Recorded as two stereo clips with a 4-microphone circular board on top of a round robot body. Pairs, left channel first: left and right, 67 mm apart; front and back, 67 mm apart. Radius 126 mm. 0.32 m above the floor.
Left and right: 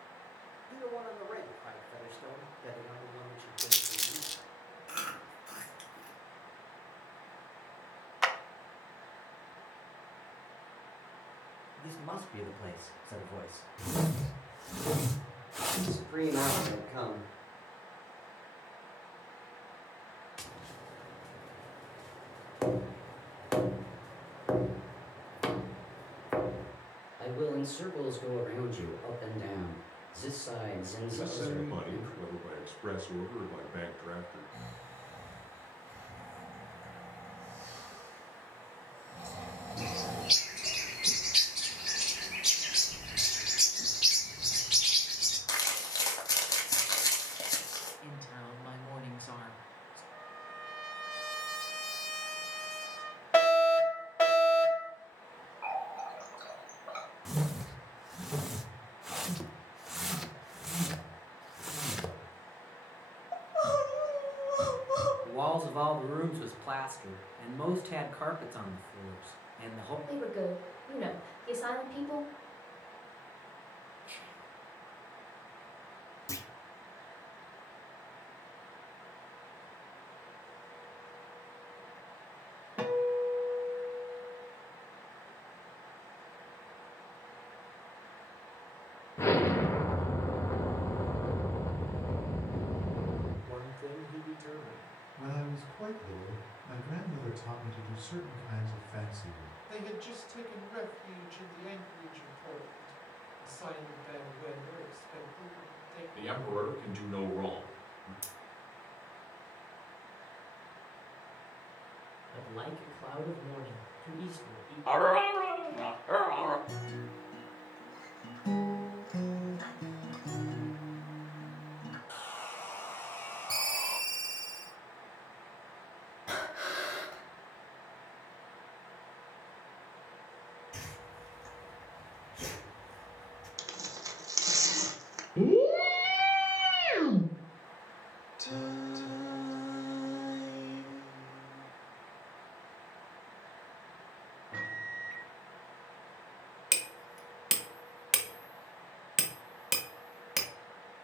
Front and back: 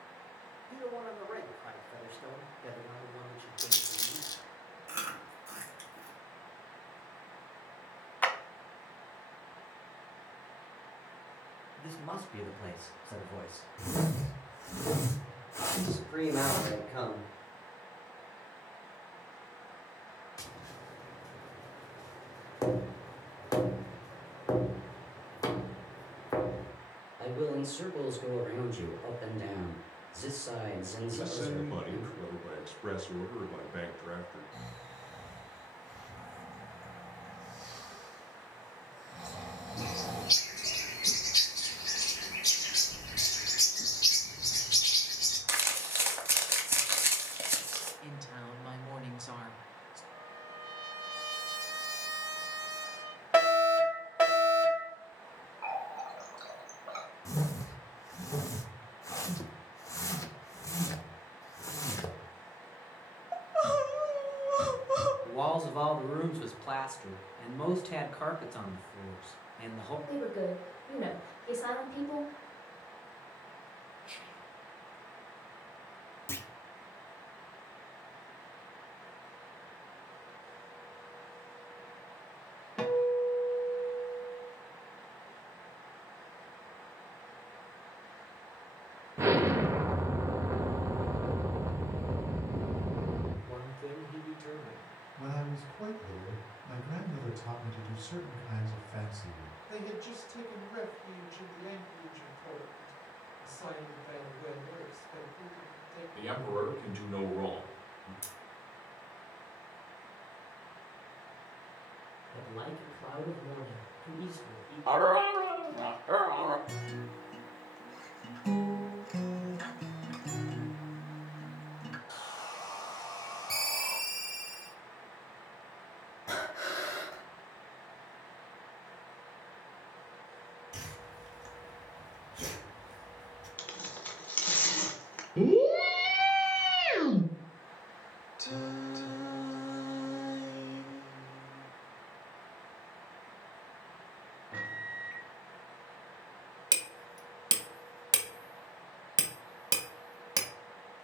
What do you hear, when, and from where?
0.7 s a man speaking: 135° right, 1.1 m
3.6 s a rattle: 5° left, 0.6 m
4.9 s chewing: 160° right, 1.2 m
8.2 s a clap: straight ahead, 0.8 m
11.8 s a man speaking: 50° left, 1.3 m
13.8 s a whoosh: 5° left, 1.0 m
15.8 s a man speaking: 70° right, 1.4 m
20.4 s tapping: 5° left, 1.1 m
27.2 s a man speaking: 145° left, 1.8 m
31.1 s a man speaking: 115° right, 0.9 m
34.5 s snoring: 105° right, 1.6 m
39.8 s a bird: 10° right, 1.3 m
45.5 s crumpling: 125° left, 0.6 m
48.0 s a woman speaking: 110° left, 0.8 m
50.1 s a trumpet: straight behind, 1.7 m
53.3 s a fire alarm: 145° left, 2.5 m
55.6 s a running tap: 150° right, 1.1 m
57.2 s a whoosh: 5° right, 0.7 m
63.3 s crying: 100° left, 0.6 m
65.2 s a man speaking: 65° right, 0.9 m
70.1 s a woman speaking: 5° right, 1.8 m
74.0 s whispering: 120° right, 0.9 m
76.3 s a clunk: 55° left, 0.6 m
82.8 s a guitar: 70° right, 1.2 m
89.2 s an explosion: 135° left, 0.6 m
93.5 s a man speaking: 65° right, 1.2 m
95.2 s a man speaking: 170° right, 1.9 m
99.7 s a man speaking: straight ahead, 1.9 m
106.2 s a man speaking: 155° right, 1.8 m
108.2 s scissors: 45° right, 0.9 m
112.3 s a man speaking: straight ahead, 2 m
114.9 s a dog barking: 170° left, 0.5 m
116.7 s a guitar: 95° left, 1.0 m
122.1 s sawing: 30° left, 0.5 m
123.5 s a ringtone: 90° right, 0.9 m
126.3 s breathing: 20° right, 2 m
130.7 s a whoosh: 175° left, 1.6 m
133.6 s tearing paper: 65° right, 0.6 m
135.4 s a scream: 80° left, 1.2 m
138.4 s singing: 45° left, 0.6 m
144.5 s a microwave: 140° right, 1.0 m
146.7 s hammering: 175° right, 0.7 m